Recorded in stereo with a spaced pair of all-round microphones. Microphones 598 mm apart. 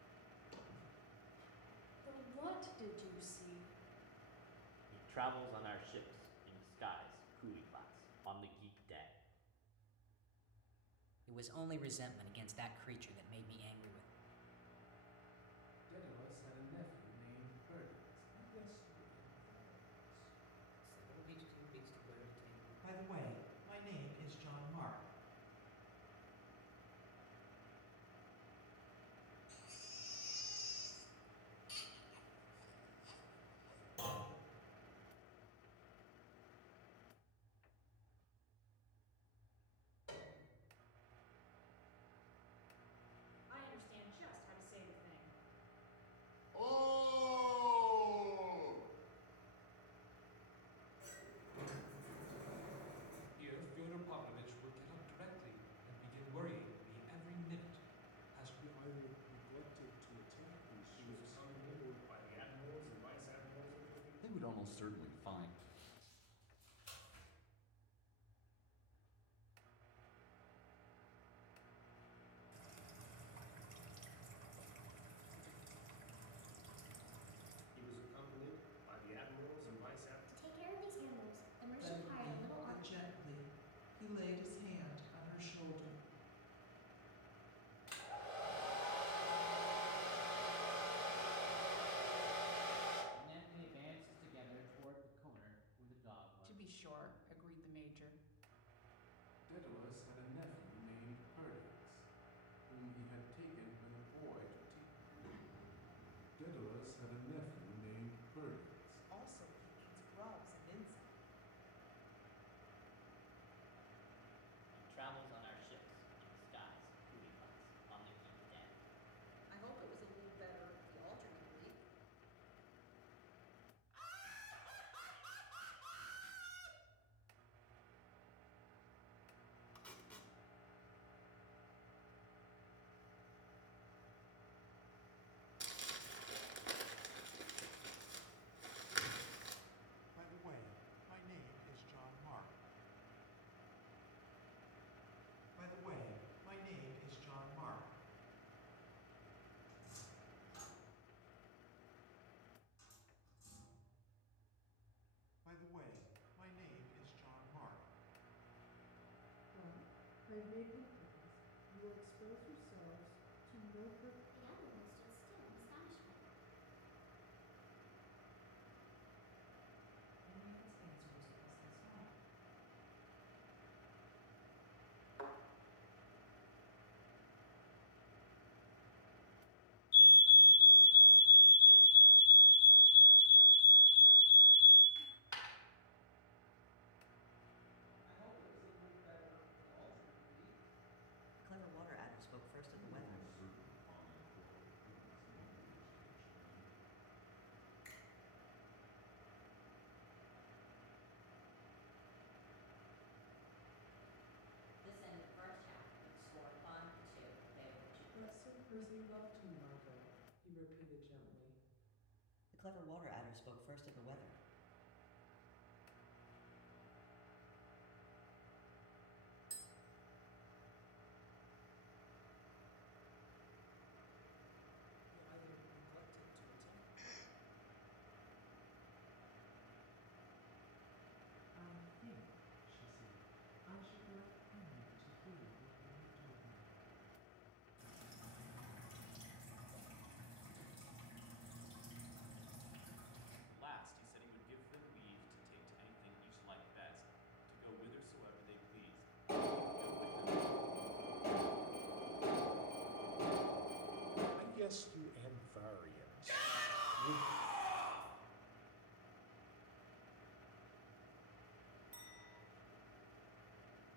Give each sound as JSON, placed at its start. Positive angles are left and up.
{"t": 0.5, "sound": "footsteps", "side_deg": 25, "distance_m": 2.5}
{"t": 2.0, "sound": "a woman speaking", "side_deg": 15, "distance_m": 1.2}
{"t": 4.9, "sound": "a man speaking", "side_deg": -55, "distance_m": 0.5}
{"t": 11.3, "sound": "a man speaking", "side_deg": -65, "distance_m": 0.6}
{"t": 15.9, "sound": "a man speaking", "side_deg": 50, "distance_m": 3.5}
{"t": 18.3, "sound": "a man speaking", "side_deg": 10, "distance_m": 2.5}
{"t": 20.8, "sound": "a man speaking", "side_deg": 75, "distance_m": 1.2}
{"t": 22.8, "sound": "a man speaking", "side_deg": -35, "distance_m": 1.7}
{"t": 29.5, "sound": "a baby crying", "side_deg": 40, "distance_m": 0.8}
{"t": 34.0, "sound": "a clunk", "side_deg": 5, "distance_m": 3.5}
{"t": 40.1, "sound": "a piano", "side_deg": 50, "distance_m": 1.5}
{"t": 43.5, "sound": "a woman speaking", "side_deg": 20, "distance_m": 1.1}
{"t": 46.5, "sound": "a shout", "side_deg": 50, "distance_m": 1.1}
{"t": 51.0, "sound": "a sliding door", "side_deg": 15, "distance_m": 1.9}
{"t": 53.4, "sound": "a man speaking", "side_deg": 45, "distance_m": 2.0}
{"t": 58.6, "sound": "a man speaking", "side_deg": 35, "distance_m": 0.6}
{"t": 61.0, "sound": "a man speaking", "side_deg": 80, "distance_m": 2.0}
{"t": 64.2, "sound": "a man speaking", "side_deg": 55, "distance_m": 0.7}
{"t": 65.6, "sound": "sawing", "side_deg": 70, "distance_m": 3.5}
{"t": 72.5, "sound": "dripping", "side_deg": -60, "distance_m": 0.7}
{"t": 77.8, "sound": "a man speaking", "side_deg": 65, "distance_m": 1.6}
{"t": 80.3, "sound": "a woman speaking", "side_deg": -45, "distance_m": 2.5}
{"t": 81.8, "sound": "a woman speaking", "side_deg": 25, "distance_m": 2.5}
{"t": 87.9, "sound": "a hair dryer", "side_deg": 55, "distance_m": 1.7}
{"t": 93.1, "sound": "a man speaking", "side_deg": -10, "distance_m": 0.9}
{"t": 96.4, "sound": "a woman speaking", "side_deg": 60, "distance_m": 0.9}
{"t": 99.5, "sound": "a man speaking", "side_deg": 35, "distance_m": 2.5}
{"t": 105.0, "sound": "a child speaking", "side_deg": 0, "distance_m": 1.2}
{"t": 106.4, "sound": "a man speaking", "side_deg": 25, "distance_m": 3.0}
{"t": 109.1, "sound": "a woman speaking", "side_deg": 75, "distance_m": 1.4}
{"t": 114.7, "sound": "a man speaking", "side_deg": 10, "distance_m": 1.4}
{"t": 119.5, "sound": "a woman speaking", "side_deg": -20, "distance_m": 1.2}
{"t": 123.9, "sound": "laughter", "side_deg": -25, "distance_m": 2.0}
{"t": 129.8, "sound": "tape being pulled", "side_deg": 5, "distance_m": 0.7}
{"t": 135.6, "sound": "crumpling", "side_deg": -20, "distance_m": 0.5}
{"t": 140.2, "sound": "a man speaking", "side_deg": -40, "distance_m": 0.6}
{"t": 145.6, "sound": "a man speaking", "side_deg": -35, "distance_m": 2.5}
{"t": 149.7, "sound": "a cupboard door", "side_deg": 35, "distance_m": 3.5}
{"t": 155.4, "sound": "a man speaking", "side_deg": 40, "distance_m": 1.6}
{"t": 159.5, "sound": "a woman speaking", "side_deg": 20, "distance_m": 3.0}
{"t": 164.3, "sound": "a woman speaking", "side_deg": 55, "distance_m": 3.0}
{"t": 170.3, "sound": "a woman speaking", "side_deg": -20, "distance_m": 2.0}
{"t": 175.2, "sound": "a thud", "side_deg": -25, "distance_m": 2.0}
{"t": 179.9, "sound": "a fire alarm", "side_deg": 40, "distance_m": 1.1}
{"t": 184.9, "sound": "a dropped coin", "side_deg": 30, "distance_m": 1.7}
{"t": 188.1, "sound": "a woman speaking", "side_deg": 60, "distance_m": 2.0}
{"t": 191.4, "sound": "a man speaking", "side_deg": 45, "distance_m": 0.6}
{"t": 192.7, "sound": "a man speaking", "side_deg": 50, "distance_m": 2.5}
{"t": 197.8, "sound": "a finger snap", "side_deg": 65, "distance_m": 3.0}
{"t": 204.8, "sound": "a woman speaking", "side_deg": 65, "distance_m": 1.5}
{"t": 208.1, "sound": "a woman speaking", "side_deg": 60, "distance_m": 3.5}
{"t": 212.5, "sound": "a man speaking", "side_deg": 10, "distance_m": 1.1}
{"t": 219.5, "sound": "tapping", "side_deg": -25, "distance_m": 1.7}
{"t": 225.1, "sound": "a man speaking", "side_deg": 30, "distance_m": 0.9}
{"t": 227.0, "sound": "a cough", "side_deg": 10, "distance_m": 0.6}
{"t": 231.6, "sound": "a woman speaking", "side_deg": 20, "distance_m": 1.7}
{"t": 237.8, "sound": "dripping", "side_deg": -10, "distance_m": 1.7}
{"t": 243.5, "sound": "a man speaking", "side_deg": 45, "distance_m": 0.9}
{"t": 249.3, "sound": "an alarm", "side_deg": 15, "distance_m": 1.7}
{"t": 254.4, "sound": "a man speaking", "side_deg": -80, "distance_m": 0.6}
{"t": 256.2, "sound": "a shout", "side_deg": 20, "distance_m": 2.5}
{"t": 261.9, "sound": "a clink", "side_deg": -45, "distance_m": 1.7}